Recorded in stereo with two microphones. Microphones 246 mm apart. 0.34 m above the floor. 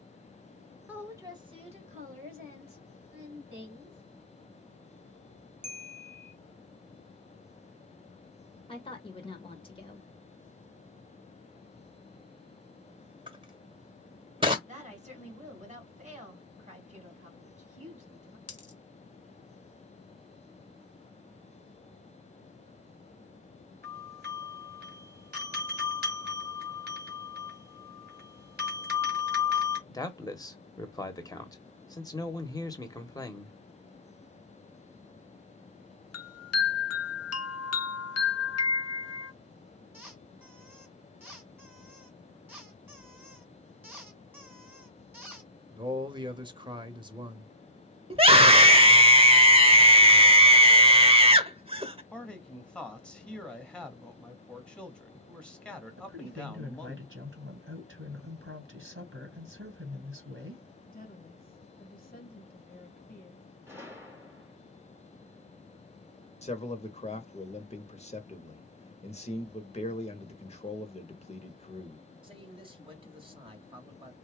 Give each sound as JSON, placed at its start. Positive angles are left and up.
{"t": 0.9, "sound": "a woman speaking", "side_deg": -5, "distance_m": 1.1}
{"t": 5.6, "sound": "a bell", "side_deg": -30, "distance_m": 1.3}
{"t": 8.7, "sound": "a woman speaking", "side_deg": 20, "distance_m": 1.0}
{"t": 13.3, "sound": "crushing", "side_deg": -20, "distance_m": 1.2}
{"t": 14.7, "sound": "a woman speaking", "side_deg": -30, "distance_m": 3.0}
{"t": 18.5, "sound": "a dropped coin", "side_deg": 75, "distance_m": 1.3}
{"t": 23.8, "sound": "a doorbell", "side_deg": -40, "distance_m": 2.5}
{"t": 29.9, "sound": "a man speaking", "side_deg": 15, "distance_m": 1.0}
{"t": 36.1, "sound": "a chime", "side_deg": 80, "distance_m": 0.6}
{"t": 39.9, "sound": "a squeak", "side_deg": -10, "distance_m": 1.9}
{"t": 45.7, "sound": "a man speaking", "side_deg": -20, "distance_m": 0.9}
{"t": 48.1, "sound": "a scream", "side_deg": -25, "distance_m": 1.1}
{"t": 52.1, "sound": "a man speaking", "side_deg": 5, "distance_m": 1.4}
{"t": 56.0, "sound": "a woman speaking", "side_deg": -50, "distance_m": 2.5}
{"t": 60.9, "sound": "a woman speaking", "side_deg": 35, "distance_m": 1.6}
{"t": 63.7, "sound": "a gunshot", "side_deg": -10, "distance_m": 1.9}
{"t": 66.4, "sound": "a man speaking", "side_deg": 25, "distance_m": 1.0}
{"t": 72.2, "sound": "a man speaking", "side_deg": -20, "distance_m": 1.8}